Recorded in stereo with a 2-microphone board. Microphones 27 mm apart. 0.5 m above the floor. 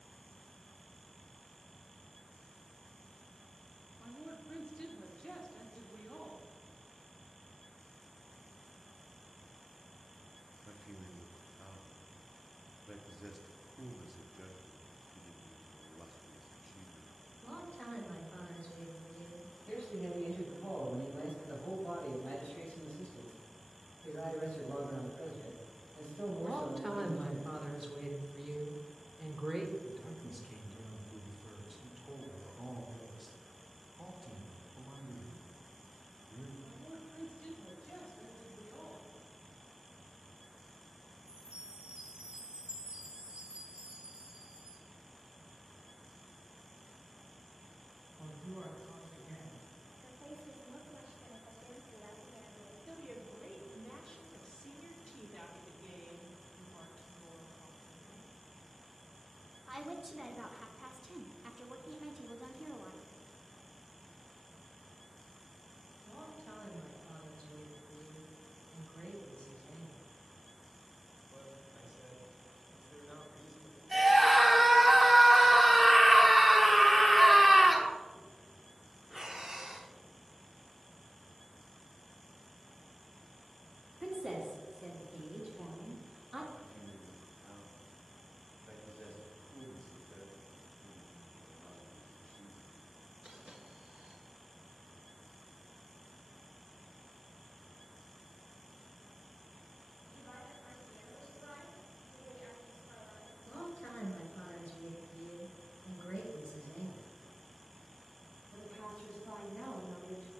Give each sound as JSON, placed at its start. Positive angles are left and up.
{"t": 4.0, "sound": "a woman speaking", "side_deg": 35, "distance_m": 1.1}
{"t": 10.7, "sound": "a man speaking", "side_deg": -10, "distance_m": 0.6}
{"t": 17.4, "sound": "a woman speaking", "side_deg": 55, "distance_m": 1.9}
{"t": 19.7, "sound": "a man speaking", "side_deg": 75, "distance_m": 3.0}
{"t": 26.4, "sound": "a woman speaking", "side_deg": -10, "distance_m": 1.1}
{"t": 29.8, "sound": "a man speaking", "side_deg": 0, "distance_m": 1.3}
{"t": 36.6, "sound": "a woman speaking", "side_deg": 60, "distance_m": 2.0}
{"t": 41.3, "sound": "a chime", "side_deg": -60, "distance_m": 2.0}
{"t": 48.2, "sound": "a man speaking", "side_deg": -10, "distance_m": 2.0}
{"t": 50.0, "sound": "a woman speaking", "side_deg": -40, "distance_m": 1.2}
{"t": 52.9, "sound": "a woman speaking", "side_deg": 30, "distance_m": 1.3}
{"t": 59.7, "sound": "a woman speaking", "side_deg": -5, "distance_m": 0.8}
{"t": 66.0, "sound": "a woman speaking", "side_deg": 45, "distance_m": 3.0}
{"t": 71.3, "sound": "a man speaking", "side_deg": -25, "distance_m": 1.7}
{"t": 73.9, "sound": "a scream", "side_deg": 5, "distance_m": 1.0}
{"t": 79.1, "sound": "breathing", "side_deg": -30, "distance_m": 0.7}
{"t": 84.0, "sound": "a woman speaking", "side_deg": -25, "distance_m": 1.4}
{"t": 86.5, "sound": "a man speaking", "side_deg": 55, "distance_m": 3.5}
{"t": 93.2, "sound": "a dropped coin", "side_deg": -50, "distance_m": 1.5}
{"t": 100.0, "sound": "a woman speaking", "side_deg": 40, "distance_m": 2.0}
{"t": 103.5, "sound": "a woman speaking", "side_deg": 65, "distance_m": 2.5}
{"t": 108.5, "sound": "a woman speaking", "side_deg": 40, "distance_m": 3.5}